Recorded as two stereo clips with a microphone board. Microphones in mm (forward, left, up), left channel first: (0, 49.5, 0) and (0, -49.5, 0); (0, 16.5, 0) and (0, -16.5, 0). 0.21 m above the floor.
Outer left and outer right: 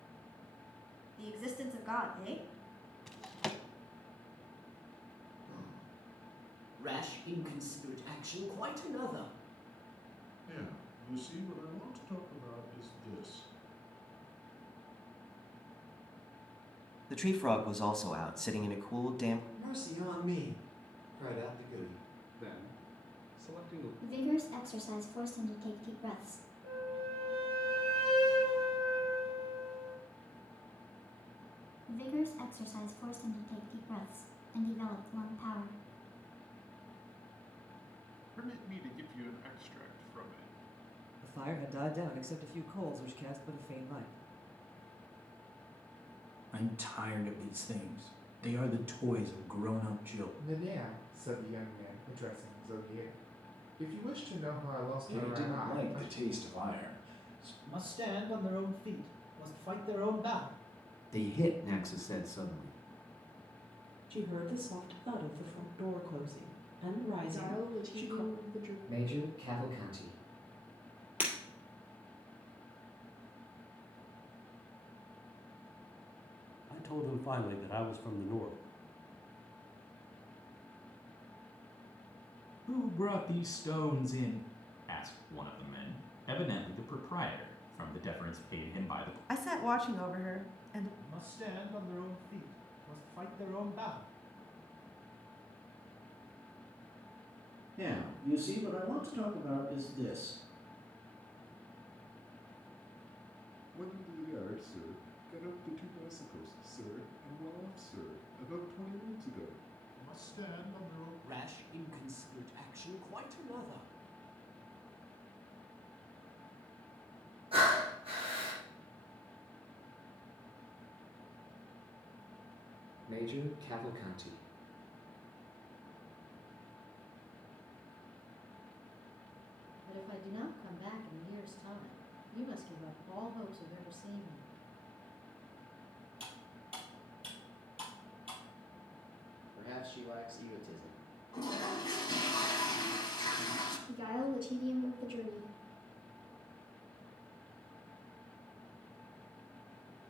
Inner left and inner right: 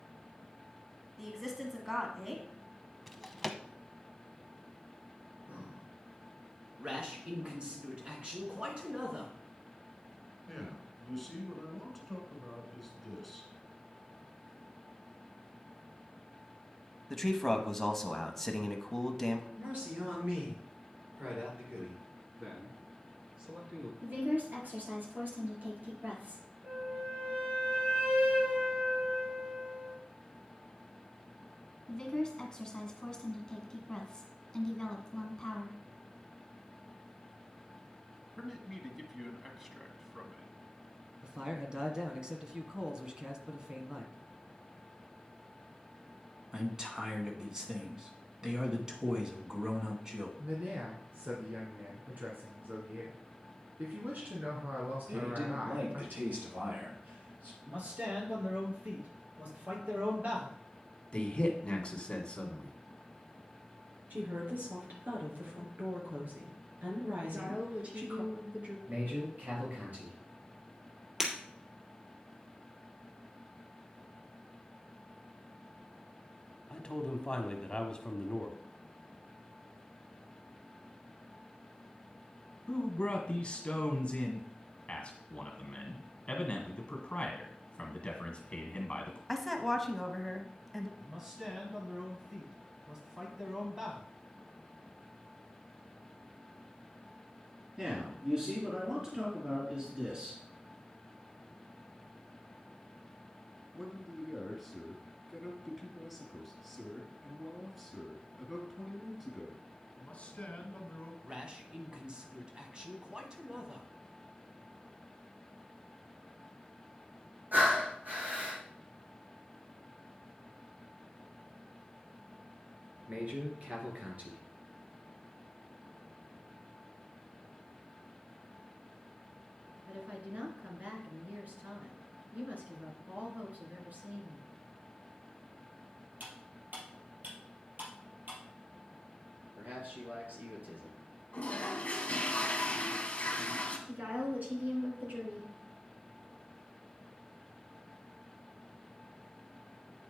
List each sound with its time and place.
1.2 s a woman speaking: 10° right (ahead or behind), 1.5 m
3.1 s a drawer: 5° left (ahead or behind), 0.7 m
5.5 s breathing: 60° right (ahead or behind), 3 m
6.8 s a man speaking: 35° right (ahead or behind), 3 m
10.5 s a man speaking: centre (ahead or behind), 2.0 m
17.1 s a man speaking: 5° left (ahead or behind), 1.0 m
19.6 s a man speaking: 50° right (ahead or behind), 4 m
22.4 s a man speaking: 30° right (ahead or behind), 2.5 m
24.0 s a woman speaking: 70° right (ahead or behind), 5 m
26.6 s a flute: 75° right (ahead or behind), 4.5 m
31.9 s a woman speaking: 20° left (ahead or behind), 1.6 m
38.4 s a man speaking: 5° right (ahead or behind), 1.4 m
41.2 s a man speaking: 25° right (ahead or behind), 1.6 m
46.5 s a man speaking: 20° right (ahead or behind), 2 m
50.4 s a man speaking: 60° right (ahead or behind), 2.0 m
55.1 s a man speaking: 70° right (ahead or behind), 4.5 m
57.6 s a man speaking: 60° right (ahead or behind), 4 m
61.1 s a man speaking: 30° left (ahead or behind), 1.5 m
64.1 s a woman speaking: 65° right (ahead or behind), 3.5 m
67.2 s a woman speaking: 40° right (ahead or behind), 3 m
68.9 s a man speaking: 60° right (ahead or behind), 4.5 m
71.2 s breaking glass: 20° right (ahead or behind), 2.5 m
76.7 s a man speaking: 25° left (ahead or behind), 1.2 m
82.7 s a man speaking: 35° left (ahead or behind), 1.9 m
89.3 s a woman speaking: centre (ahead or behind), 1.0 m
91.0 s a man speaking: 20° right (ahead or behind), 1.3 m
97.8 s a man speaking: 30° right (ahead or behind), 3 m
103.7 s a man speaking: 10° right (ahead or behind), 3 m
109.9 s a man speaking: 40° left (ahead or behind), 1.9 m
111.2 s a man speaking: 30° right (ahead or behind), 1.5 m
117.5 s breathing: 70° right (ahead or behind), 3.5 m
123.1 s a man speaking: 50° right (ahead or behind), 2.5 m
129.9 s a woman speaking: 60° right (ahead or behind), 2.5 m
136.2 s cutlery clinking: 65° right (ahead or behind), 3 m
139.6 s a man speaking: 55° right (ahead or behind), 3.5 m
141.3 s a toilet flushing: 40° left (ahead or behind), 1.3 m
143.9 s a woman speaking: 60° right (ahead or behind), 3 m